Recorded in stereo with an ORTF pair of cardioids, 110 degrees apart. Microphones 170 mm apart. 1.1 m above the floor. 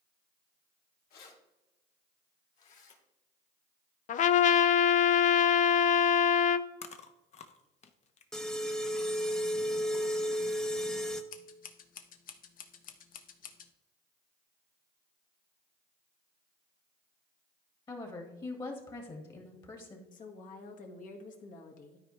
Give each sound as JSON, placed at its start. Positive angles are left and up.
{"t": 1.1, "sound": "keys jangling", "azimuth_deg": 65, "distance_m": 2.5}
{"t": 4.1, "sound": "a trumpet", "azimuth_deg": 50, "distance_m": 0.6}
{"t": 6.8, "sound": "chewing", "azimuth_deg": 40, "distance_m": 0.9}
{"t": 8.3, "sound": "an alarm", "azimuth_deg": 5, "distance_m": 0.8}
{"t": 11.3, "sound": "scissors", "azimuth_deg": 55, "distance_m": 1.0}
{"t": 17.9, "sound": "a woman speaking", "azimuth_deg": 30, "distance_m": 1.8}
{"t": 20.1, "sound": "a woman speaking", "azimuth_deg": 55, "distance_m": 1.6}